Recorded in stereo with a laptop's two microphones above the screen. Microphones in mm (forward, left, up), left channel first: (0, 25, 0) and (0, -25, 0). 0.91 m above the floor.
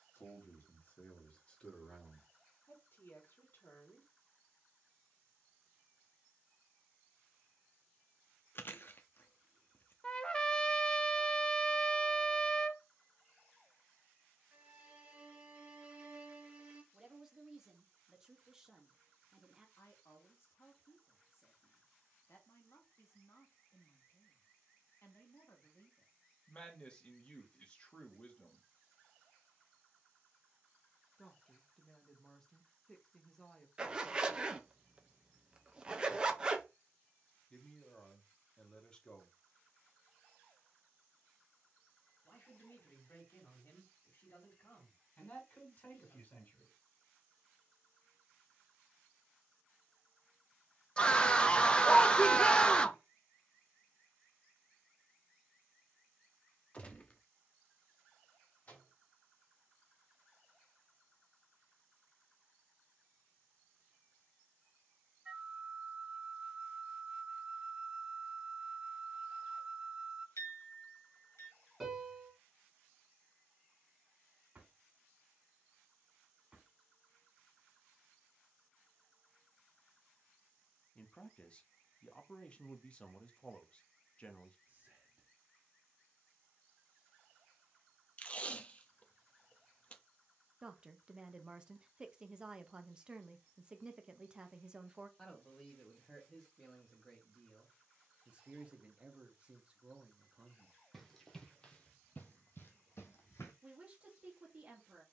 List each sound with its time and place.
0.1 s a man speaking: 55° left (ahead or behind), 1.6 m; by 2.3 s 10° left (ahead or behind), 1.7 m
2.7 s a woman speaking: 45° left (ahead or behind), 2 m
8.6 s chewing: 45° left (ahead or behind), 0.7 m
10.0 s a trumpet: 20° left (ahead or behind), 0.6 m
14.5 s a violin: 30° right (ahead or behind), 1.2 m
16.9 s a woman speaking: 10° right (ahead or behind), 1.0 m
19.8 s a woman speaking: 60° left (ahead or behind), 1.6 m
26.5 s a man speaking: 20° left (ahead or behind), 1.8 m
31.2 s a woman speaking: 10° left (ahead or behind), 1.0 m
33.8 s a zipper: 20° right (ahead or behind), 0.7 m
37.5 s a man speaking: 20° left (ahead or behind), 1.6 m
42.2 s a man speaking: 45° left (ahead or behind), 2.5 m
45.2 s a man speaking: 35° left (ahead or behind), 3 m
51.0 s a scream: 20° left (ahead or behind), 0.7 m
56.7 s a gunshot: 30° left (ahead or behind), 0.6 m
58.7 s a microwave: 35° left (ahead or behind), 2 m
65.2 s a flute: 20° right (ahead or behind), 0.6 m
70.4 s a clink: 80° left, 1.8 m
71.8 s a piano: 5° right (ahead or behind), 1.7 m
74.5 s a drawer: 20° right (ahead or behind), 2 m
81.0 s a man speaking: 20° left (ahead or behind), 0.8 m
84.7 s whispering: 40° right (ahead or behind), 2 m
88.2 s tape being pulled: 25° left (ahead or behind), 0.8 m
90.6 s a woman speaking: 20° right (ahead or behind), 0.7 m
95.2 s a man speaking: 5° left (ahead or behind), 1.6 m
98.2 s a man speaking: 20° right (ahead or behind), 0.9 m
100.9 s running footsteps: 5° left (ahead or behind), 1.4 m; by 103.5 s 60° left (ahead or behind), 1.7 m
103.6 s a woman speaking: 30° right (ahead or behind), 1.7 m